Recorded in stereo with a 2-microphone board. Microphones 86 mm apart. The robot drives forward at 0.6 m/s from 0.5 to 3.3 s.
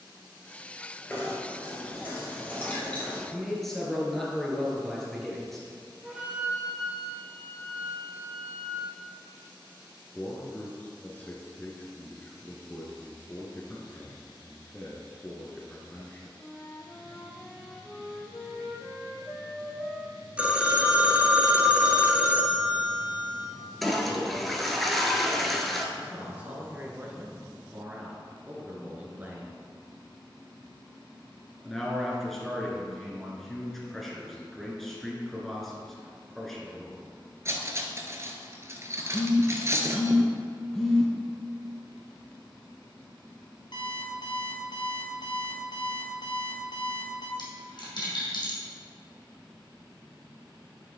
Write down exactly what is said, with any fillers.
He made several not very well-advised beginnings. Foreign groups of six pigs each would put in four different pens and fed four different rations. I saw solitary horsemen, far out, older rolling-playing. An hour after starting, we came on huge pressures in great street crevasses, partially open.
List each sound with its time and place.
1.1 s knocking: 20° left (ahead or behind), 2 m; by 3.2 s 15° left (ahead or behind), 3 m
3.3 s a man speaking: 5° left (ahead or behind), 2 m
6.0 s a flute: 10° right (ahead or behind), 2.5 m
10.2 s a man speaking: 20° left (ahead or behind), 1.2 m
16.4 s a flute: 20° left (ahead or behind), 1.1 m
20.4 s a phone ringing: 15° right (ahead or behind), 0.9 m
23.8 s a toilet flushing: centre (ahead or behind), 1.0 m
25.9 s a man speaking: 20° right (ahead or behind), 1.2 m
31.6 s a man speaking: 5° left (ahead or behind), 1.7 m
37.5 s cutlery clinking: 35° right (ahead or behind), 0.9 m
39.1 s a phone buzzing: 5° left (ahead or behind), 1.2 m
43.7 s an alarm clock: 60° left (ahead or behind), 1.4 m
47.4 s a dropped coin: 60° left (ahead or behind), 2.5 m